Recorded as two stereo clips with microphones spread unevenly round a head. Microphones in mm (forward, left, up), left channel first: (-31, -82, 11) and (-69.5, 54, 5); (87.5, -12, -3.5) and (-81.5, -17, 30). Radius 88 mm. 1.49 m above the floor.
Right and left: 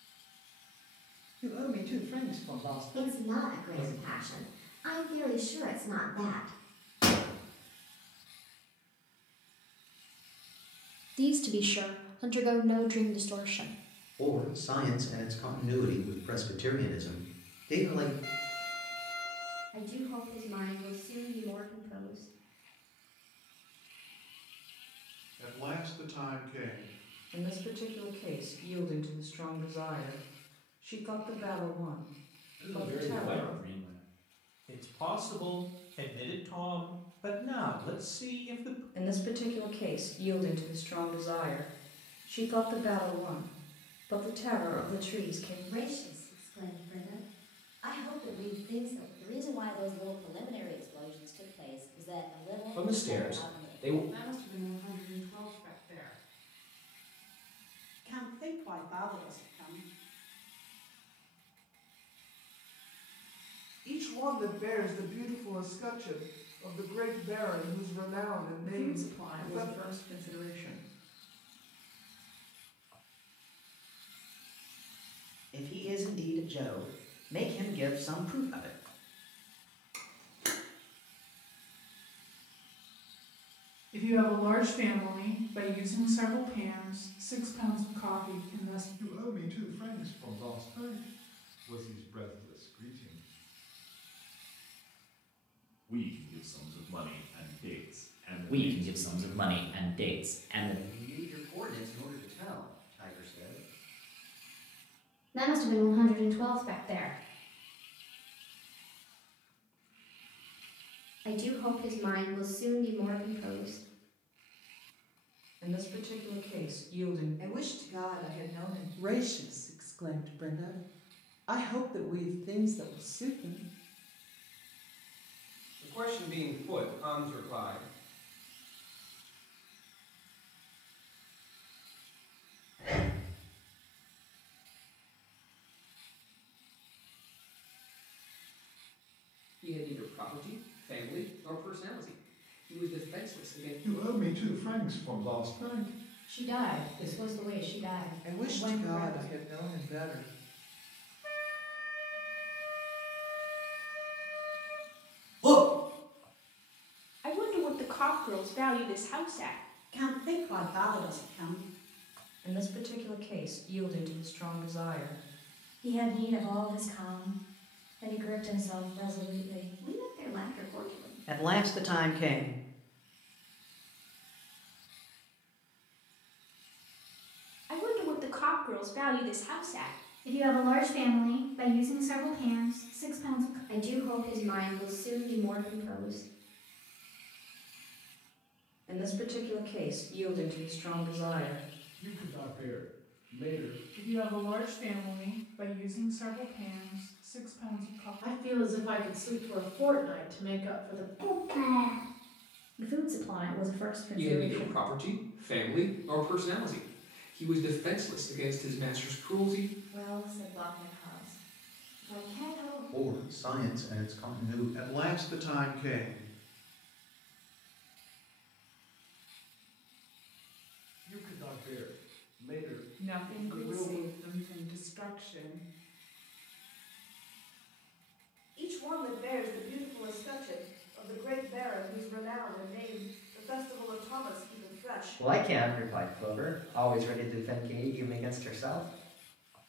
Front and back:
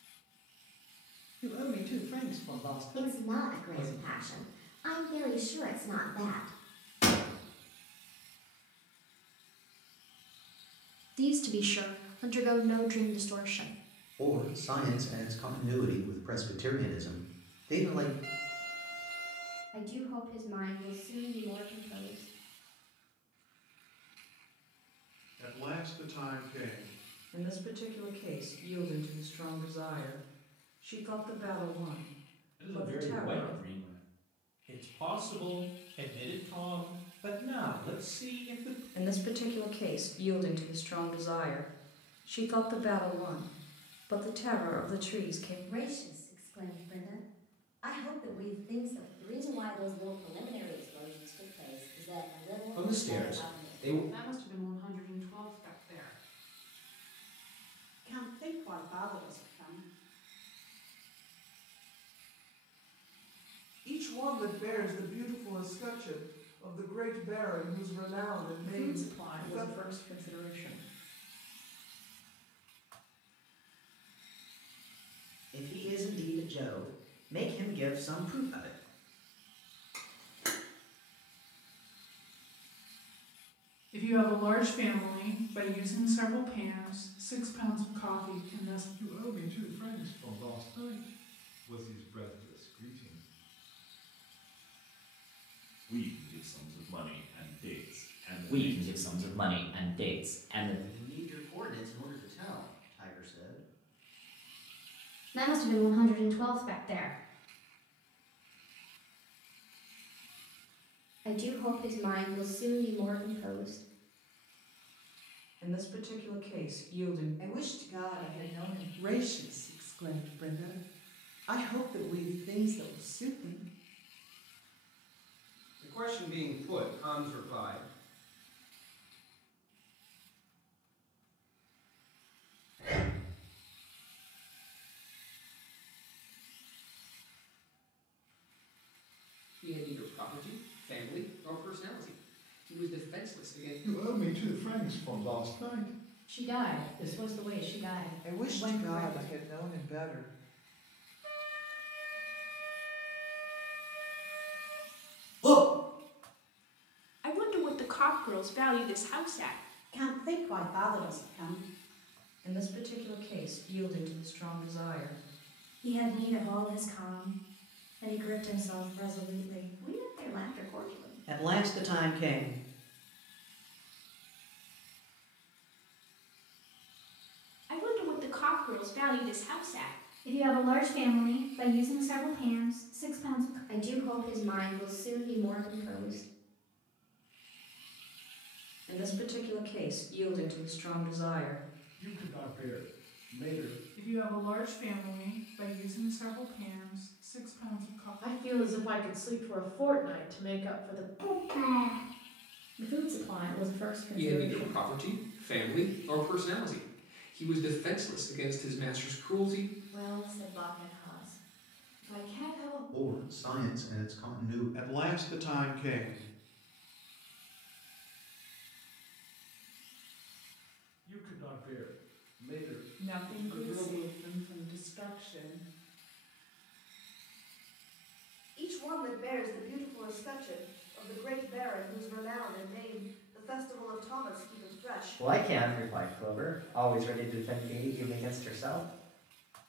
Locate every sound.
1.4 s a man speaking: 55° left, 0.5 m
3.0 s a woman speaking: 75° left, 0.8 m
7.0 s a pop: 45° right, 0.6 m
11.2 s a woman speaking: 160° left, 0.5 m
14.2 s a man speaking: 100° right, 0.8 m
18.2 s a violin: 140° right, 0.7 m
19.7 s a woman speaking: 115° left, 1.1 m
25.4 s a man speaking: 140° left, 0.9 m
27.3 s a woman speaking: 175° right, 0.9 m
32.6 s a man speaking: 85° left, 2.0 m
34.7 s a man speaking: 135° right, 0.7 m
39.0 s a woman speaking: 30° right, 0.6 m
45.7 s a woman speaking: 80° left, 1.9 m
49.2 s a woman speaking: 125° right, 1.0 m
52.8 s a man speaking: straight behind, 1.5 m
54.1 s a woman speaking: 80° left, 1.7 m
58.0 s a woman speaking: 130° left, 1.1 m
63.9 s a woman speaking: 110° left, 1.0 m
68.6 s a woman speaking: 60° left, 0.7 m
75.5 s a man speaking: 170° right, 1.0 m
79.9 s a camera shutter: 125° left, 0.7 m
83.9 s a woman speaking: 55° left, 1.0 m
89.0 s a man speaking: straight behind, 1.8 m
95.9 s a man speaking: 55° left, 1.4 m
98.5 s a man speaking: 125° left, 0.5 m
100.8 s a man speaking: 85° left, 2.0 m
105.3 s a woman speaking: 35° left, 1.3 m
111.2 s a woman speaking: 120° left, 0.9 m
115.6 s a woman speaking: 80° left, 1.7 m
117.4 s a woman speaking: 75° left, 1.0 m
119.0 s a woman speaking: 170° left, 0.5 m
125.8 s a man speaking: straight behind, 1.7 m
132.8 s breathing: 160° right, 1.0 m
139.6 s a man speaking: 45° left, 0.8 m
143.8 s a man speaking: 65° left, 1.1 m
146.3 s a woman speaking: 80° left, 1.6 m
148.2 s a woman speaking: 80° left, 0.6 m
151.2 s a flute: 140° right, 1.0 m
155.4 s a shout: 55° left, 1.5 m
157.2 s a woman speaking: 10° left, 0.5 m
159.9 s a woman speaking: 105° left, 1.0 m
162.4 s a woman speaking: 165° right, 1.3 m
165.8 s a woman speaking: 20° left, 1.1 m
169.8 s a woman speaking: 100° left, 0.9 m
171.3 s a man speaking: 150° right, 0.5 m
177.7 s a woman speaking: 175° left, 1.1 m
180.2 s a woman speaking: 120° left, 0.8 m
183.7 s a woman speaking: 85° left, 1.6 m
188.9 s a woman speaking: 25° left, 0.8 m
192.0 s a man speaking: 85° left, 1.9 m
194.0 s a woman speaking: 20° left, 1.0 m
198.2 s a woman speaking: 90° left, 1.6 m
201.2 s a child speaking: 60° left, 1.6 m
202.8 s a woman speaking: 135° left, 0.6 m
204.2 s a man speaking: 50° left, 1.0 m
209.9 s a woman speaking: 35° left, 1.0 m
212.9 s a man speaking: 175° left, 1.7 m
214.7 s a man speaking: 50° right, 0.6 m
221.1 s a man speaking: 175° left, 1.8 m
223.0 s a woman speaking: 115° left, 0.9 m
228.6 s a woman speaking: 80° left, 1.7 m
235.2 s a man speaking: 110° left, 0.8 m